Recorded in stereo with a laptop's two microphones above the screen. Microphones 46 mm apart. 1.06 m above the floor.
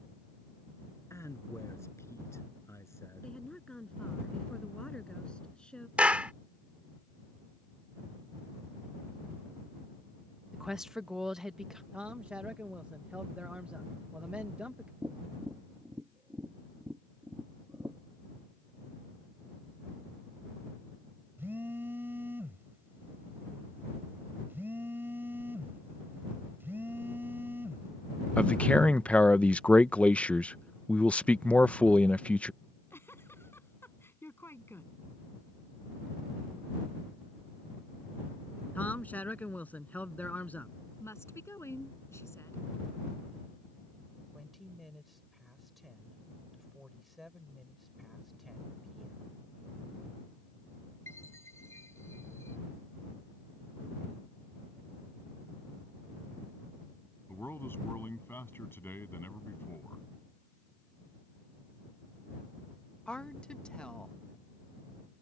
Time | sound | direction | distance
1.1 | a man speaking | 80° left | ?
3.2 | a woman speaking | 20° left (ahead or behind) | ?
6.0 | a clap | 30° right (ahead or behind) | ?
10.5 | a woman speaking | 10° right (ahead or behind) | ?
11.9 | a man speaking | 25° right (ahead or behind) | ?
15.0 | tapping | 55° right (ahead or behind) | ?
21.4 | a phone buzzing | 50° right (ahead or behind) | ?
28.4 | a man speaking | 30° left (ahead or behind) | ?
32.6 | a giggle | 55° left (ahead or behind) | ?
38.8 | a man speaking | 35° left (ahead or behind) | ?
41.0 | a woman speaking | 75° left (ahead or behind) | ?
44.3 | a woman speaking | centre (ahead or behind) | ?
51.1 | a chime | 75° left (ahead or behind) | ?
57.3 | a man speaking | 50° left (ahead or behind) | ?
63.1 | a woman speaking | 20° left (ahead or behind) | ?